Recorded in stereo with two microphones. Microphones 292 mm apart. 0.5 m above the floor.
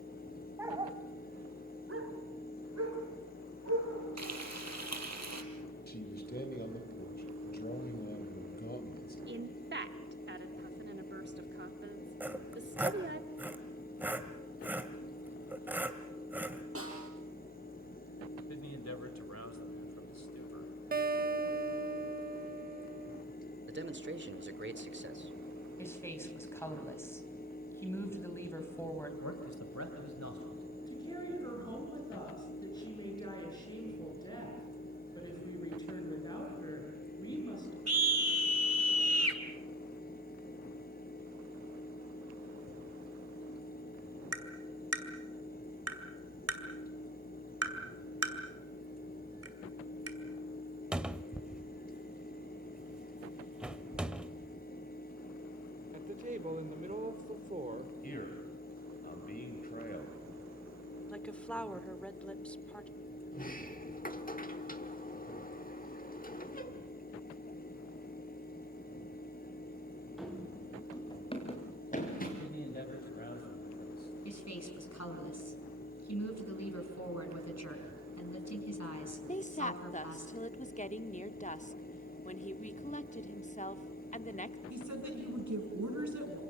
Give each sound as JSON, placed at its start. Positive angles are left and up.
{"t": 0.6, "sound": "a dog barking", "side_deg": -5, "distance_m": 1.7}
{"t": 4.2, "sound": "frying", "side_deg": -60, "distance_m": 2.5}
{"t": 5.9, "sound": "a man speaking", "side_deg": 35, "distance_m": 3.0}
{"t": 9.3, "sound": "a woman speaking", "side_deg": -40, "distance_m": 0.9}
{"t": 12.2, "sound": "sawing", "side_deg": -5, "distance_m": 1.7}
{"t": 16.8, "sound": "a snare drum", "side_deg": -50, "distance_m": 6.0}
{"t": 18.5, "sound": "a man speaking", "side_deg": 65, "distance_m": 2.5}
{"t": 20.9, "sound": "a guitar", "side_deg": -30, "distance_m": 0.6}
{"t": 23.7, "sound": "a man speaking", "side_deg": -40, "distance_m": 1.5}
{"t": 25.8, "sound": "a woman speaking", "side_deg": 10, "distance_m": 3.5}
{"t": 29.2, "sound": "a man speaking", "side_deg": 70, "distance_m": 2.0}
{"t": 30.9, "sound": "a woman speaking", "side_deg": 15, "distance_m": 8.5}
{"t": 37.9, "sound": "a scream", "side_deg": -55, "distance_m": 3.0}
{"t": 44.3, "sound": "tapping", "side_deg": -50, "distance_m": 2.0}
{"t": 50.9, "sound": "a cupboard door", "side_deg": -5, "distance_m": 0.6}
{"t": 55.9, "sound": "a man speaking", "side_deg": -25, "distance_m": 1.4}
{"t": 58.0, "sound": "a man speaking", "side_deg": 30, "distance_m": 2.5}
{"t": 61.1, "sound": "a woman speaking", "side_deg": 5, "distance_m": 1.1}
{"t": 63.3, "sound": "a sliding door", "side_deg": 30, "distance_m": 1.2}
{"t": 70.2, "sound": "running footsteps", "side_deg": 0, "distance_m": 4.5}
{"t": 72.4, "sound": "a man speaking", "side_deg": 35, "distance_m": 3.0}
{"t": 74.2, "sound": "a woman speaking", "side_deg": 60, "distance_m": 5.0}
{"t": 79.3, "sound": "a woman speaking", "side_deg": 25, "distance_m": 0.8}
{"t": 84.7, "sound": "a woman speaking", "side_deg": -75, "distance_m": 6.5}